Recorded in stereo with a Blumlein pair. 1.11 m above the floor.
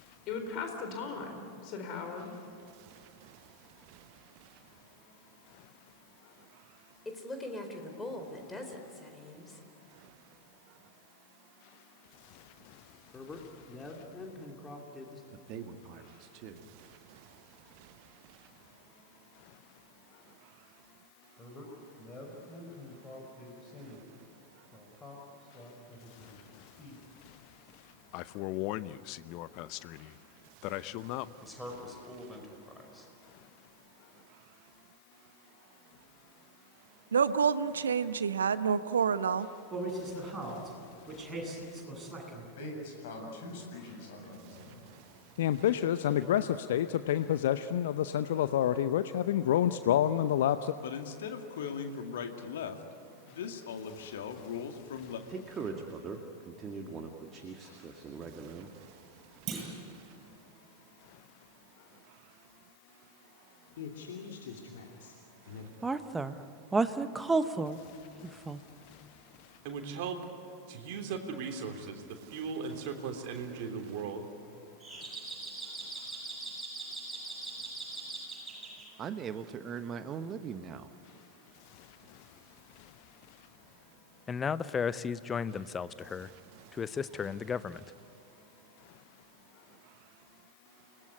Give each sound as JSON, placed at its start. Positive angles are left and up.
{"t": 0.3, "sound": "a woman speaking", "azimuth_deg": 40, "distance_m": 4.5}
{"t": 7.0, "sound": "a woman speaking", "azimuth_deg": 10, "distance_m": 4.5}
{"t": 13.1, "sound": "a man speaking", "azimuth_deg": 15, "distance_m": 3.5}
{"t": 15.3, "sound": "a man speaking", "azimuth_deg": -40, "distance_m": 2.0}
{"t": 21.4, "sound": "a man speaking", "azimuth_deg": 15, "distance_m": 5.0}
{"t": 28.1, "sound": "a man speaking", "azimuth_deg": 40, "distance_m": 0.8}
{"t": 31.4, "sound": "a man speaking", "azimuth_deg": 5, "distance_m": 5.5}
{"t": 37.1, "sound": "a woman speaking", "azimuth_deg": -70, "distance_m": 0.9}
{"t": 39.7, "sound": "a man speaking", "azimuth_deg": -10, "distance_m": 9.0}
{"t": 42.6, "sound": "a man speaking", "azimuth_deg": 55, "distance_m": 7.5}
{"t": 45.4, "sound": "a man speaking", "azimuth_deg": 60, "distance_m": 0.7}
{"t": 50.8, "sound": "a man speaking", "azimuth_deg": 60, "distance_m": 2.5}
{"t": 55.3, "sound": "a man speaking", "azimuth_deg": -25, "distance_m": 2.0}
{"t": 59.5, "sound": "a clunk", "azimuth_deg": -30, "distance_m": 9.5}
{"t": 63.8, "sound": "a woman speaking", "azimuth_deg": 60, "distance_m": 2.5}
{"t": 65.8, "sound": "a woman speaking", "azimuth_deg": -10, "distance_m": 1.2}
{"t": 69.7, "sound": "a man speaking", "azimuth_deg": -45, "distance_m": 3.5}
{"t": 74.8, "sound": "a doorbell", "azimuth_deg": -10, "distance_m": 9.0}
{"t": 79.0, "sound": "a man speaking", "azimuth_deg": -30, "distance_m": 1.3}
{"t": 84.3, "sound": "a man speaking", "azimuth_deg": 20, "distance_m": 0.7}